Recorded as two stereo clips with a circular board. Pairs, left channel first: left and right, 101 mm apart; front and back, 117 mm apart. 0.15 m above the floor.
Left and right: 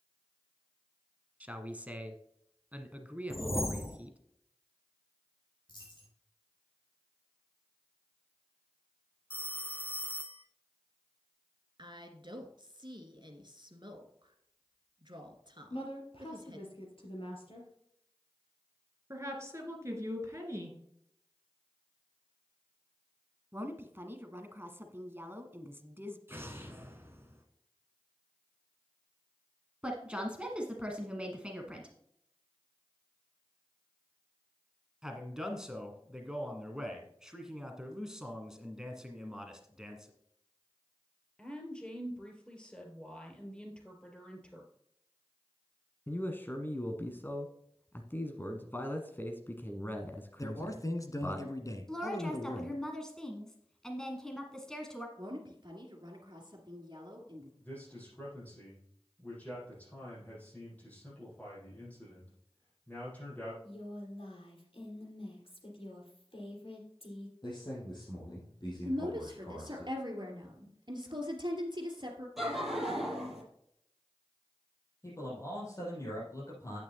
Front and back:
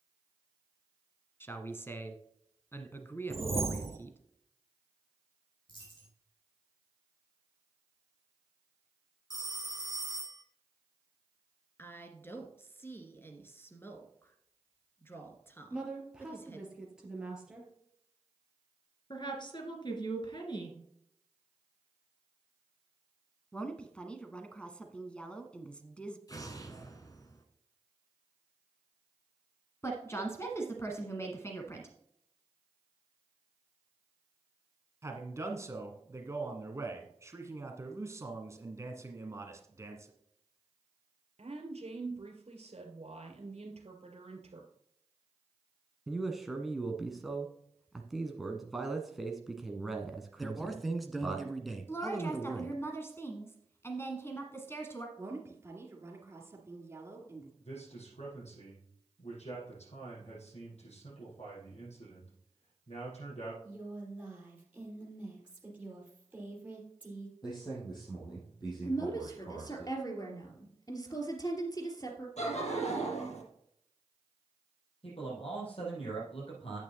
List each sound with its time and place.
1.4 s a man speaking: 35° right, 1.1 m
3.3 s a whoosh: 150° left, 1.4 m
5.7 s a dropped coin: 50° left, 3.5 m
9.3 s a phone ringing: 155° left, 1.0 m
11.8 s a woman speaking: 65° right, 1.8 m
15.7 s a woman speaking: 95° left, 3.5 m
19.1 s a woman speaking: 35° right, 2.5 m
23.5 s a woman speaking: 65° right, 1.0 m
26.3 s an explosion: 35° right, 1.3 m
29.8 s a woman speaking: 25° right, 1.2 m
35.0 s a man speaking: 165° right, 1.7 m
41.4 s a woman speaking: 170° left, 2.5 m
46.1 s a man speaking: 95° left, 1.1 m
50.4 s a man speaking: 90° left, 1.2 m
51.9 s a woman speaking: 20° left, 1.4 m
55.2 s a woman speaking: 120° right, 2 m
57.6 s a man speaking: 15° left, 6.5 m
63.6 s a woman speaking: 100° left, 5 m
67.4 s a man speaking: 50° left, 4 m
68.8 s a woman speaking: 55° right, 2.5 m
72.4 s laughter: straight ahead, 4.5 m
75.0 s a man speaking: 30° left, 6 m